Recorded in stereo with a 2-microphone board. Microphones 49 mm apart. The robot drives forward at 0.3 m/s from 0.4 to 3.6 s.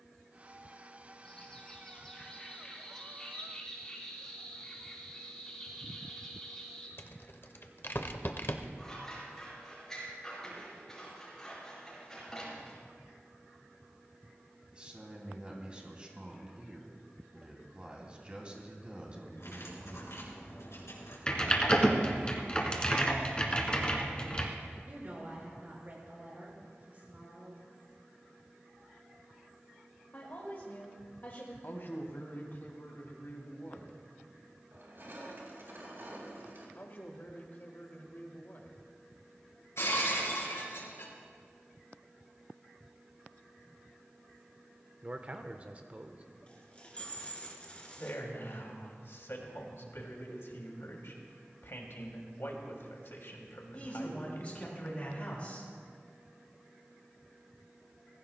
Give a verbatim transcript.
The sign may not be so strong here, but it applies just as it does on the green paper. You know I have not read the letter, he snarled. I always knew I should have... How's your very clever engraved wife? How's your very clever engraved wife? Your counters, I suppose. There now, said Holmes bitterly as he emerged, panting and white with vexation from the He's the one who's kept her in that house.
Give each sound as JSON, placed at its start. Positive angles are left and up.
{"t": 1.2, "sound": "a bird", "side_deg": 20, "distance_m": 2.0}
{"t": 7.0, "sound": "a rattle", "side_deg": 55, "distance_m": 0.8}
{"t": 8.8, "sound": "scissors", "side_deg": 15, "distance_m": 4.5}
{"t": 14.7, "sound": "a man speaking", "side_deg": -25, "distance_m": 2.5}
{"t": 19.4, "sound": "cutlery clinking", "side_deg": 80, "distance_m": 3.5}
{"t": 21.3, "sound": "typing on a keyboard", "side_deg": 20, "distance_m": 1.5}
{"t": 24.9, "sound": "a woman speaking", "side_deg": -40, "distance_m": 5.0}
{"t": 30.1, "sound": "a woman speaking", "side_deg": 45, "distance_m": 1.5}
{"t": 31.6, "sound": "a man speaking", "side_deg": 50, "distance_m": 2.0}
{"t": 34.7, "sound": "crushing", "side_deg": -55, "distance_m": 2.5}
{"t": 36.8, "sound": "a man speaking", "side_deg": 45, "distance_m": 1.8}
{"t": 39.8, "sound": "breaking glass", "side_deg": 75, "distance_m": 3.5}
{"t": 45.0, "sound": "a man speaking", "side_deg": -30, "distance_m": 0.8}
{"t": 46.5, "sound": "a dropped coin", "side_deg": 25, "distance_m": 2.0}
{"t": 48.0, "sound": "a man speaking", "side_deg": 65, "distance_m": 2.0}
{"t": 53.7, "sound": "a man speaking", "side_deg": 30, "distance_m": 4.0}